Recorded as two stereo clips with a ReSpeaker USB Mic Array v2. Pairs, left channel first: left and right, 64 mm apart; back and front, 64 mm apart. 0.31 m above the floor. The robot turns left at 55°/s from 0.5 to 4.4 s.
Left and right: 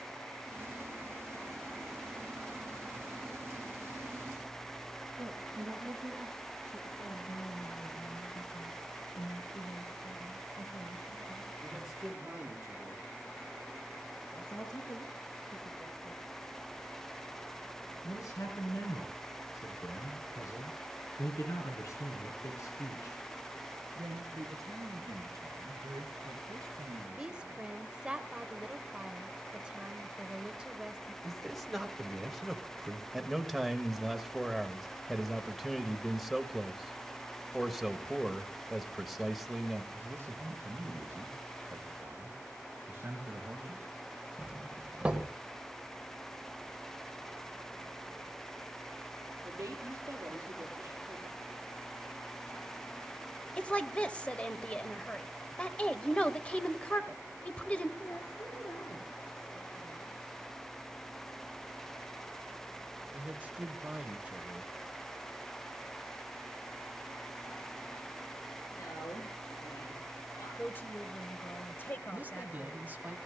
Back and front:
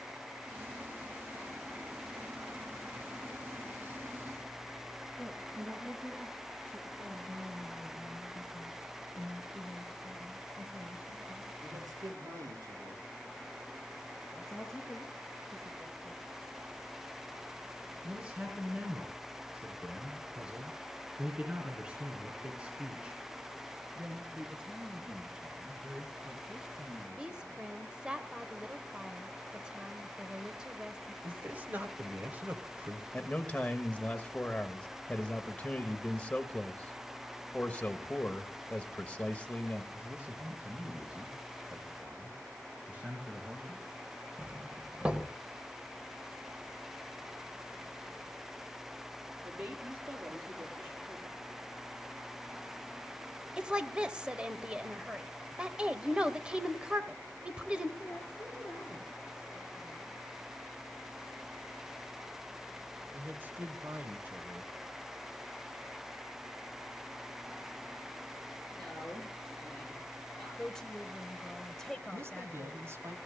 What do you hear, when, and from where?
5.2 s a woman speaking: 45° right, 5.5 m
7.0 s a woman speaking: 65° left, 4 m
11.6 s a man speaking: 5° right, 6 m
14.3 s a woman speaking: 100° left, 4.5 m
18.0 s a man speaking: 70° left, 3.5 m
23.9 s a man speaking: 75° right, 4.5 m
27.1 s a woman speaking: 50° right, 0.9 m
31.2 s a man speaking: straight ahead, 1.5 m
33.1 s a man speaking: straight behind, 1.1 m
39.9 s a man speaking: 60° right, 1.8 m
44.4 s a doorbell: 50° right, 1.7 m
49.4 s a woman speaking: 50° right, 6.5 m
53.6 s a woman speaking: 50° left, 1.0 m
58.0 s a woman speaking: 125° left, 3.5 m
63.1 s a man speaking: 40° right, 1.2 m
68.7 s a man speaking: 100° left, 7 m
70.6 s a woman speaking: 105° left, 1.0 m
72.1 s a man speaking: 35° right, 2.0 m